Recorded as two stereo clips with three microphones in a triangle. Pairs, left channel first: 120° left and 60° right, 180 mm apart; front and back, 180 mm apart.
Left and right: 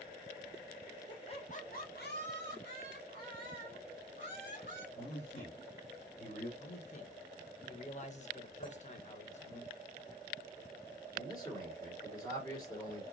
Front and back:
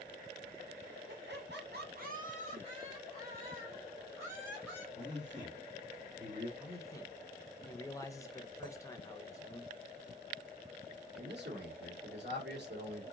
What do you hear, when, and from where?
1.1 s laughter: 175° right, 0.7 m; by 4.8 s 95° left, 1.8 m
5.0 s a man speaking: 105° left, 1.9 m
6.6 s a man speaking: 75° left, 0.7 m
8.6 s a clink: 140° left, 2.0 m
11.2 s a man speaking: 170° right, 1.0 m